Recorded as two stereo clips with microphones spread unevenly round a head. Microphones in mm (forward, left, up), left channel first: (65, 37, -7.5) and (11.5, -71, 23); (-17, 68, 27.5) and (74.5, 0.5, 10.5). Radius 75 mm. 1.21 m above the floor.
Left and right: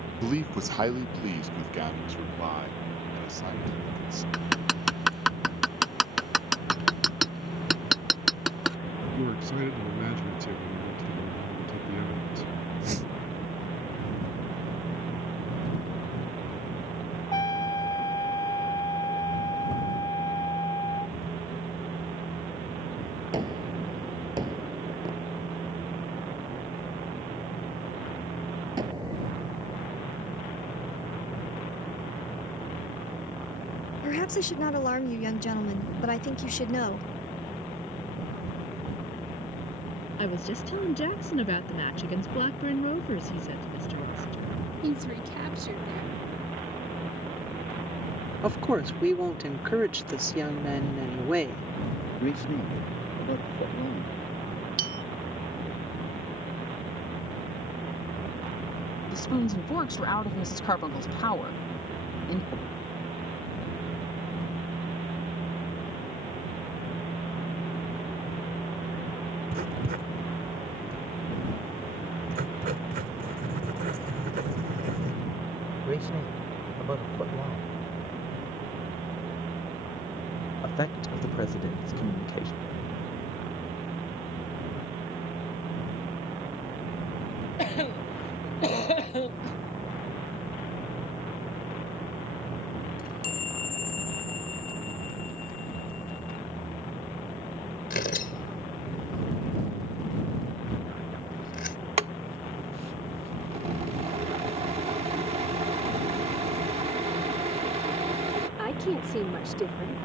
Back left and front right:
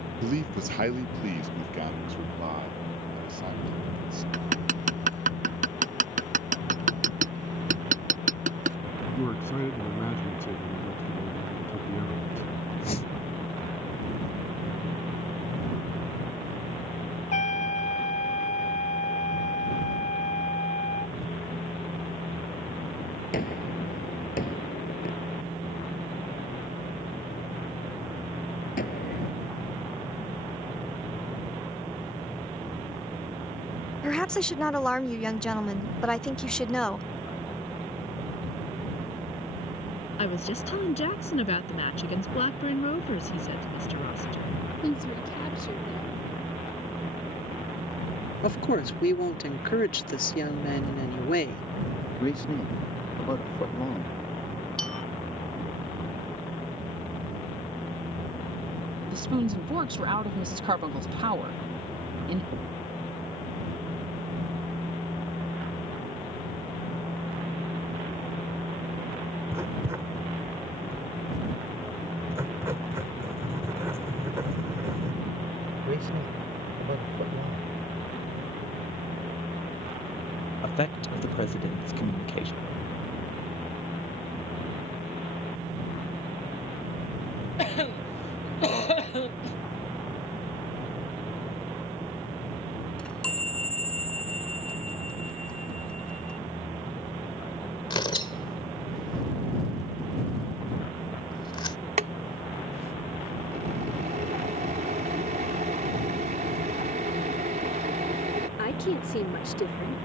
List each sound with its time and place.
0.2 s a man speaking: 30° right; by 4.2 s 95° right
4.3 s hammering: 30° right
9.1 s a man speaking: 140° right
12.8 s a whoosh: 165° right
17.3 s a trumpet: 135° left
23.3 s a gunshot: straight behind
34.0 s a woman speaking: 60° left
40.2 s a woman speaking: 115° left
44.8 s a woman speaking: 150° right
48.4 s a woman speaking: 165° left
52.2 s a man speaking: 90° left
54.8 s a bell: 130° right
59.1 s a woman speaking: 10° left
62.5 s a thud: 15° right
69.5 s writing: 110° right
75.9 s a man speaking: 45° right
80.6 s a man speaking: 110° left
87.6 s a cough: 115° left
93.0 s a chime: 65° left
97.9 s tearing paper: 95° left
102.0 s boiling: 80° right
108.6 s a woman speaking: 155° left